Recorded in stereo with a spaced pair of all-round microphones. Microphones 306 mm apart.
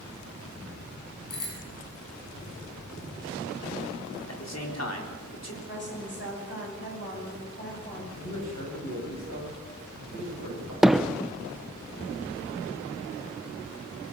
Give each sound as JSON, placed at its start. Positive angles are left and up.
{"t": 1.3, "sound": "a bicycle bell", "side_deg": 90, "distance_m": 8.0}
{"t": 4.3, "sound": "a man speaking", "side_deg": 55, "distance_m": 4.0}
{"t": 5.6, "sound": "a woman speaking", "side_deg": 35, "distance_m": 9.5}
{"t": 8.2, "sound": "a man speaking", "side_deg": 80, "distance_m": 8.5}
{"t": 10.8, "sound": "hammering", "side_deg": 0, "distance_m": 0.5}